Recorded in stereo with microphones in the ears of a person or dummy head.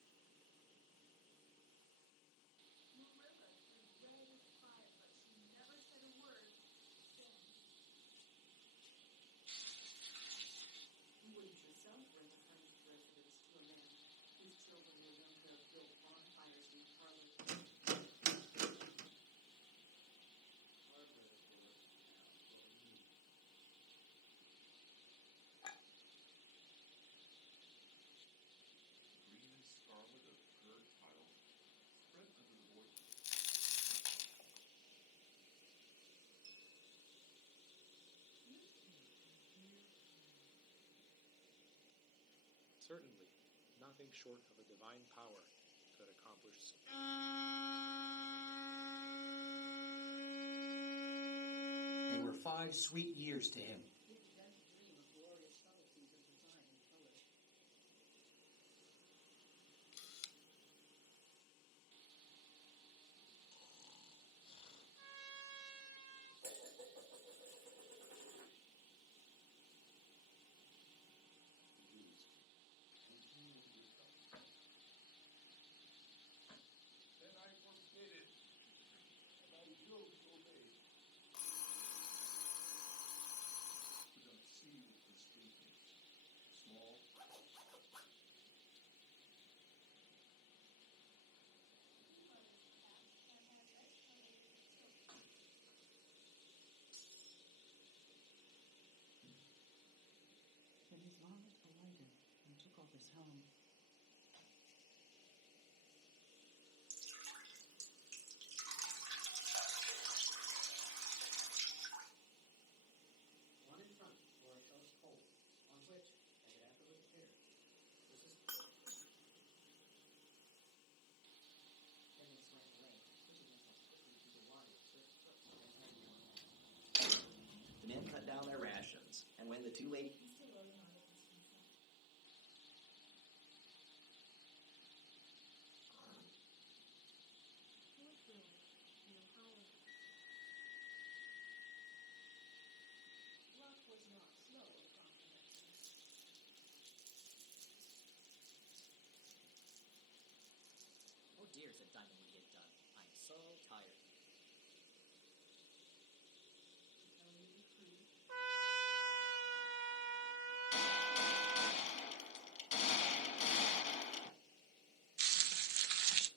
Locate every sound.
2.9 s a woman speaking: 60° right (ahead or behind), 2.5 m
9.5 s crumpling: 35° right (ahead or behind), 2.5 m
11.2 s a woman speaking: 50° right (ahead or behind), 3.5 m
17.4 s a rattle: 45° right (ahead or behind), 0.5 m
20.9 s a man speaking: 65° right (ahead or behind), 3 m
25.6 s a clink: 30° left (ahead or behind), 0.6 m
29.1 s a man speaking: 60° right (ahead or behind), 1.4 m
33.0 s a crack: 70° left (ahead or behind), 0.7 m
36.4 s a clink: 70° right (ahead or behind), 3 m
38.4 s a woman speaking: 10° right (ahead or behind), 3 m
42.8 s a man speaking: 10° right (ahead or behind), 0.5 m
46.9 s a violin: 15° left (ahead or behind), 1.8 m
52.1 s a man speaking: 10° left (ahead or behind), 1.4 m
54.1 s a man speaking: 30° right (ahead or behind), 1.4 m
59.9 s a camera shutter: 55° left (ahead or behind), 0.7 m
63.5 s snoring: 30° left (ahead or behind), 0.9 m
65.0 s a trumpet: 75° right (ahead or behind), 1.5 m
66.4 s dishes clattering: 40° right (ahead or behind), 1.7 m
71.8 s a man speaking: 60° right (ahead or behind), 2.5 m
74.3 s a drawer: 15° left (ahead or behind), 2 m
77.2 s a man speaking: centre (ahead or behind), 2 m
81.3 s an alarm clock: 45° left (ahead or behind), 0.7 m
84.2 s a man speaking: 10° left (ahead or behind), 2 m
87.1 s a zipper: 5° left (ahead or behind), 1.4 m
92.1 s a woman speaking: 45° right (ahead or behind), 3.5 m
95.1 s keys jangling: 15° right (ahead or behind), 1.9 m
99.2 s a cupboard door: 10° right (ahead or behind), 0.9 m
100.9 s a woman speaking: 30° right (ahead or behind), 0.7 m
104.3 s a microwave: 35° right (ahead or behind), 1.4 m
106.9 s dripping: 65° right (ahead or behind), 2.5 m
113.6 s a man speaking: 30° right (ahead or behind), 3 m
118.5 s breaking glass: 15° right (ahead or behind), 1.1 m
122.2 s a man speaking: 80° right, 1.4 m
125.5 s a crack: 50° right (ahead or behind), 3.5 m
127.8 s a man speaking: 60° right (ahead or behind), 1.2 m
130.2 s a woman speaking: 65° right (ahead or behind), 2.5 m
135.9 s writing: 10° right (ahead or behind), 2.5 m
138.0 s a woman speaking: 15° left (ahead or behind), 2.0 m
139.9 s a flute: 55° left (ahead or behind), 0.8 m
143.5 s a woman speaking: 30° right (ahead or behind), 2.5 m
145.5 s crumpling: 65° right (ahead or behind), 1.7 m
151.4 s a man speaking: 30° right (ahead or behind), 0.6 m
157.0 s a woman speaking: 30° right (ahead or behind), 3.5 m
158.3 s a trumpet: 60° right (ahead or behind), 0.6 m
160.7 s a gunshot: 35° left (ahead or behind), 1.0 m
165.2 s crumpling: 60° right (ahead or behind), 0.7 m